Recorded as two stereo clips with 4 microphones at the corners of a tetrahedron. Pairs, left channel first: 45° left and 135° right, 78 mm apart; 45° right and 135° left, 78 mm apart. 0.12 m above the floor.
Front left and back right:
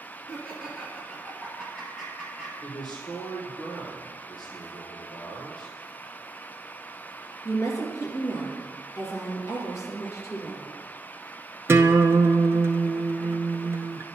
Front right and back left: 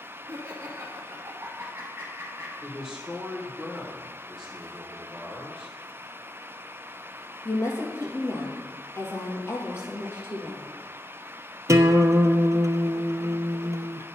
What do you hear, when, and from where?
0.3 s laughter: 115° left, 1.5 m
2.6 s a man speaking: 50° left, 3 m
7.5 s a woman speaking: 5° left, 2.5 m
11.7 s a guitar: 170° left, 0.5 m